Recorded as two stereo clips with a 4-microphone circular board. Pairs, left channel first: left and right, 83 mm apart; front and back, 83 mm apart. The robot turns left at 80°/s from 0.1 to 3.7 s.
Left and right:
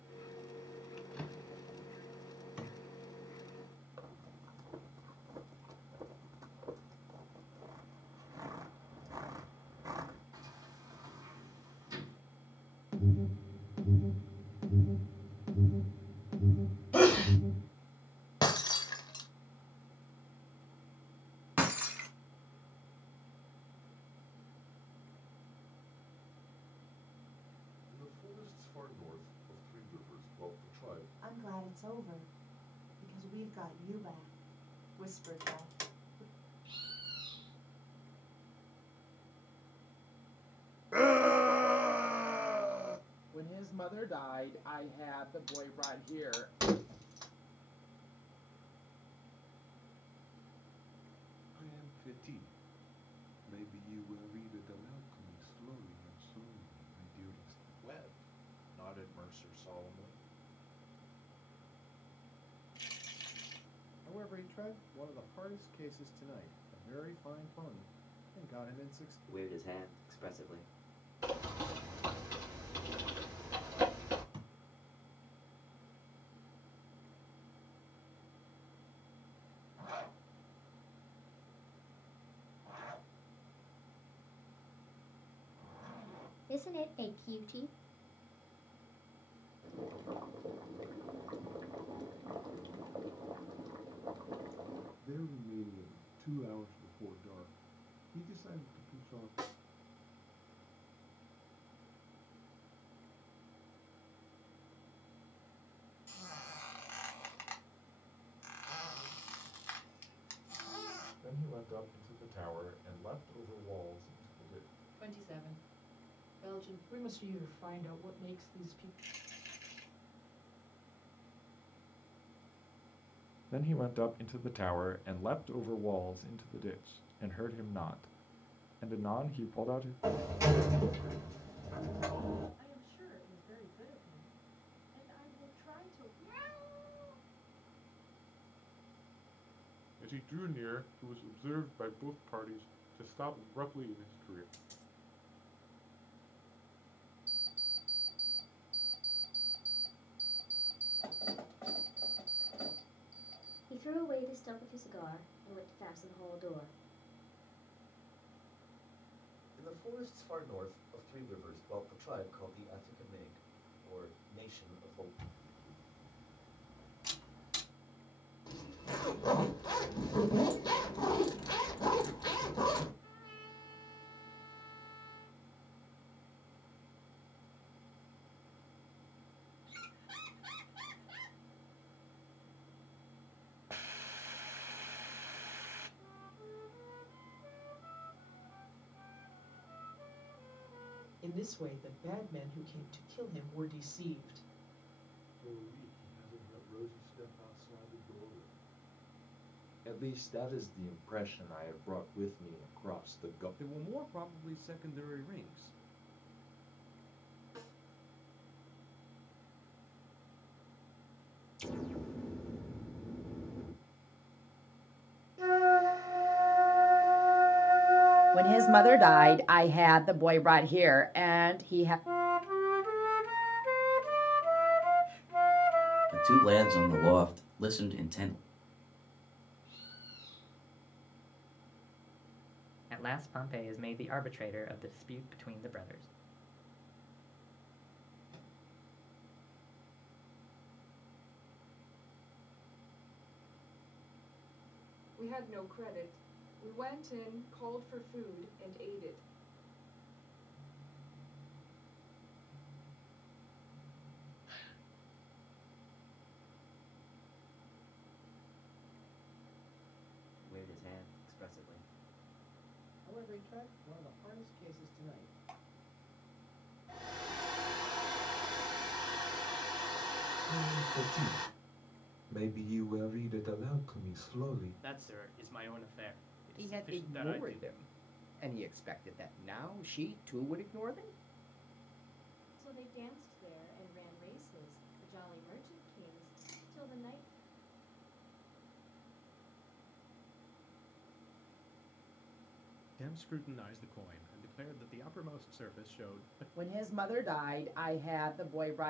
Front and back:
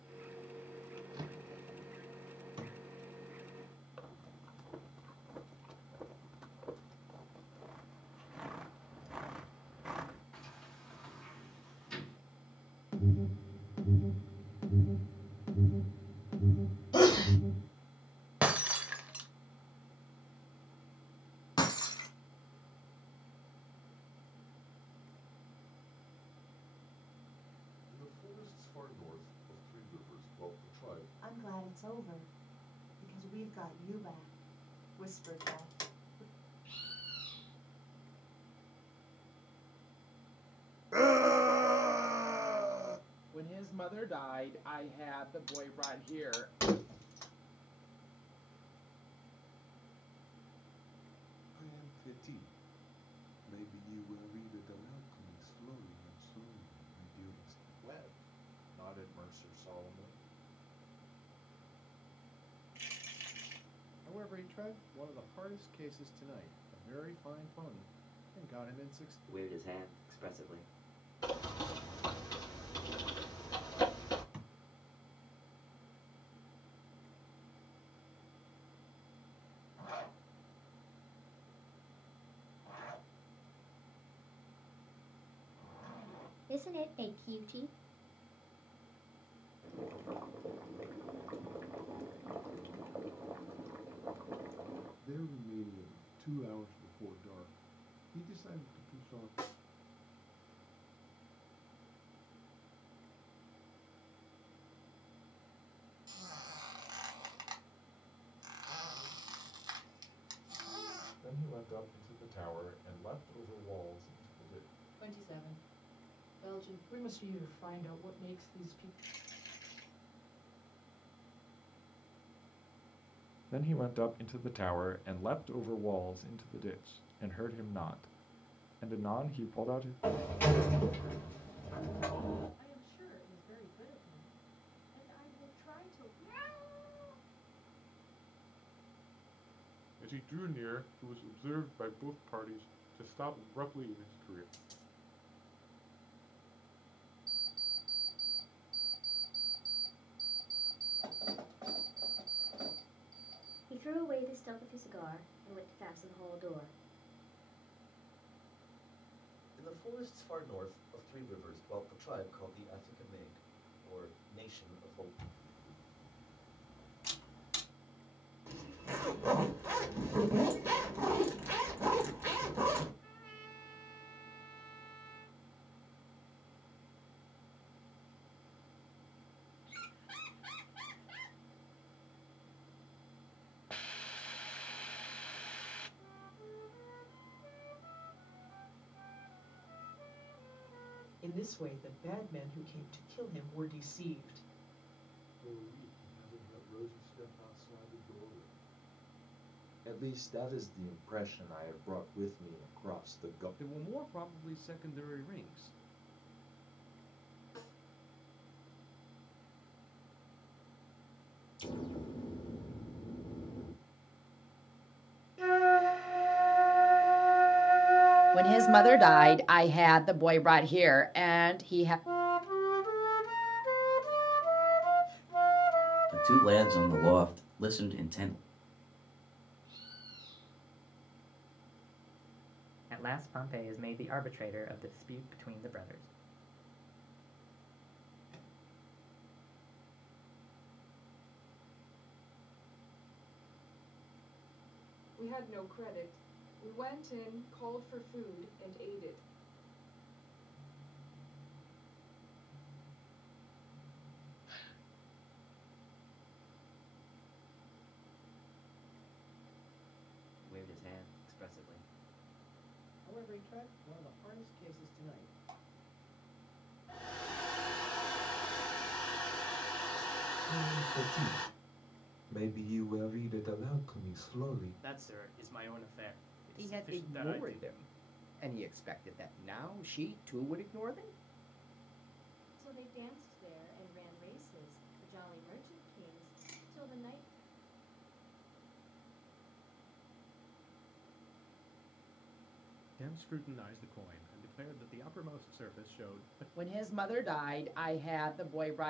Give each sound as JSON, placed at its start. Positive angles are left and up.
{"t": 1.0, "sound": "a drawer", "azimuth_deg": 180, "distance_m": 0.8}
{"t": 2.6, "sound": "a thud", "azimuth_deg": -165, "distance_m": 1.3}
{"t": 4.0, "sound": "breathing", "azimuth_deg": -100, "distance_m": 0.6}
{"t": 10.3, "sound": "a sliding door", "azimuth_deg": -80, "distance_m": 1.0}
{"t": 12.9, "sound": "an alarm", "azimuth_deg": -50, "distance_m": 1.5}
{"t": 16.9, "sound": "a sneeze", "azimuth_deg": 10, "distance_m": 1.1}
{"t": 18.4, "sound": "breaking glass", "azimuth_deg": 110, "distance_m": 0.6}
{"t": 21.6, "sound": "breaking glass", "azimuth_deg": -25, "distance_m": 1.3}
{"t": 27.9, "sound": "a man speaking", "azimuth_deg": -35, "distance_m": 2.5}
{"t": 31.2, "sound": "a woman speaking", "azimuth_deg": -45, "distance_m": 2.0}
{"t": 35.2, "sound": "crushing", "azimuth_deg": -40, "distance_m": 1.8}
{"t": 36.6, "sound": "a bird", "azimuth_deg": -70, "distance_m": 0.9}
{"t": 40.9, "sound": "a shout", "azimuth_deg": -150, "distance_m": 0.9}
{"t": 43.3, "sound": "a woman speaking", "azimuth_deg": 80, "distance_m": 0.7}
{"t": 45.5, "sound": "a crack", "azimuth_deg": -60, "distance_m": 2.5}
{"t": 51.5, "sound": "a man speaking", "azimuth_deg": -25, "distance_m": 1.0}
{"t": 57.8, "sound": "a man speaking", "azimuth_deg": 165, "distance_m": 1.4}
{"t": 62.8, "sound": "keys jangling", "azimuth_deg": 125, "distance_m": 1.5}
{"t": 64.1, "sound": "a man speaking", "azimuth_deg": 110, "distance_m": 0.7}
{"t": 69.3, "sound": "a man speaking", "azimuth_deg": 125, "distance_m": 1.8}
{"t": 71.2, "sound": "a bird", "azimuth_deg": -40, "distance_m": 2.5}
{"t": 74.3, "sound": "a thud", "azimuth_deg": -100, "distance_m": 1.6}
{"t": 79.8, "sound": "a zipper", "azimuth_deg": -50, "distance_m": 2.5}
{"t": 86.5, "sound": "a woman speaking", "azimuth_deg": 135, "distance_m": 0.7}
{"t": 89.6, "sound": "boiling", "azimuth_deg": -120, "distance_m": 0.9}
{"t": 95.0, "sound": "a man speaking", "azimuth_deg": -120, "distance_m": 0.8}
{"t": 99.4, "sound": "a snare drum", "azimuth_deg": -55, "distance_m": 3.0}
{"t": 106.1, "sound": "a squeak", "azimuth_deg": 150, "distance_m": 1.0}
{"t": 111.2, "sound": "a man speaking", "azimuth_deg": -35, "distance_m": 3.5}
{"t": 115.0, "sound": "a woman speaking", "azimuth_deg": -30, "distance_m": 2.0}
{"t": 116.9, "sound": "a woman speaking", "azimuth_deg": -50, "distance_m": 3.0}
{"t": 119.0, "sound": "keys jangling", "azimuth_deg": -40, "distance_m": 1.7}
{"t": 123.5, "sound": "a man speaking", "azimuth_deg": 50, "distance_m": 0.5}
{"t": 130.0, "sound": "a sliding door", "azimuth_deg": -60, "distance_m": 1.4}
{"t": 132.6, "sound": "a woman speaking", "azimuth_deg": -40, "distance_m": 3.5}
{"t": 136.2, "sound": "a cat meowing", "azimuth_deg": -70, "distance_m": 3.5}
{"t": 140.0, "sound": "a man speaking", "azimuth_deg": -135, "distance_m": 0.6}
{"t": 144.5, "sound": "a dropped coin", "azimuth_deg": -35, "distance_m": 3.5}
{"t": 147.3, "sound": "an alarm clock", "azimuth_deg": 150, "distance_m": 1.9}
{"t": 153.7, "sound": "a woman speaking", "azimuth_deg": 120, "distance_m": 1.5}
{"t": 159.6, "sound": "a man speaking", "azimuth_deg": -40, "distance_m": 3.0}
{"t": 165.2, "sound": "a camera shutter", "azimuth_deg": -55, "distance_m": 3.0}
{"t": 168.5, "sound": "a zipper", "azimuth_deg": 120, "distance_m": 1.2}
{"t": 173.0, "sound": "a trumpet", "azimuth_deg": -75, "distance_m": 2.0}
{"t": 179.7, "sound": "a squeak", "azimuth_deg": -70, "distance_m": 2.0}
{"t": 183.7, "sound": "a hiss", "azimuth_deg": -60, "distance_m": 0.5}
{"t": 186.0, "sound": "a flute", "azimuth_deg": -40, "distance_m": 2.5}
{"t": 191.2, "sound": "a woman speaking", "azimuth_deg": -70, "distance_m": 2.5}
{"t": 195.4, "sound": "a man speaking", "azimuth_deg": -30, "distance_m": 2.5}
{"t": 199.8, "sound": "a man speaking", "azimuth_deg": 150, "distance_m": 1.1}
{"t": 203.6, "sound": "a man speaking", "azimuth_deg": -55, "distance_m": 0.5}
{"t": 207.6, "sound": "a snare drum", "azimuth_deg": -45, "distance_m": 1.3}
{"t": 211.6, "sound": "an explosion", "azimuth_deg": 5, "distance_m": 0.7}
{"t": 215.4, "sound": "a flute", "azimuth_deg": -100, "distance_m": 0.5}
{"t": 218.3, "sound": "a woman speaking", "azimuth_deg": -85, "distance_m": 0.5}
{"t": 222.1, "sound": "a flute", "azimuth_deg": -20, "distance_m": 0.7}
{"t": 226.1, "sound": "a man speaking", "azimuth_deg": -145, "distance_m": 1.1}
{"t": 229.7, "sound": "a bird", "azimuth_deg": 145, "distance_m": 1.1}
{"t": 232.9, "sound": "a man speaking", "azimuth_deg": 175, "distance_m": 0.7}
{"t": 238.3, "sound": "a microwave", "azimuth_deg": -100, "distance_m": 1.7}
{"t": 245.2, "sound": "a woman speaking", "azimuth_deg": -45, "distance_m": 3.0}
{"t": 250.5, "sound": "a phone buzzing", "azimuth_deg": -40, "distance_m": 3.0}
{"t": 254.5, "sound": "a gasp", "azimuth_deg": -45, "distance_m": 3.0}
{"t": 260.4, "sound": "a man speaking", "azimuth_deg": 85, "distance_m": 0.8}
{"t": 263.1, "sound": "a man speaking", "azimuth_deg": -60, "distance_m": 3.0}
{"t": 265.5, "sound": "dripping", "azimuth_deg": -165, "distance_m": 0.8}
{"t": 266.9, "sound": "a hair dryer", "azimuth_deg": -65, "distance_m": 3.0}
{"t": 270.5, "sound": "a man speaking", "azimuth_deg": -45, "distance_m": 2.5}
{"t": 274.8, "sound": "a man speaking", "azimuth_deg": -150, "distance_m": 0.8}
{"t": 276.6, "sound": "a man speaking", "azimuth_deg": -135, "distance_m": 0.6}
{"t": 282.6, "sound": "a woman speaking", "azimuth_deg": 135, "distance_m": 1.4}
{"t": 286.4, "sound": "a crack", "azimuth_deg": 120, "distance_m": 1.7}
{"t": 293.0, "sound": "a man speaking", "azimuth_deg": 165, "distance_m": 0.5}
{"t": 296.6, "sound": "a woman speaking", "azimuth_deg": -90, "distance_m": 0.6}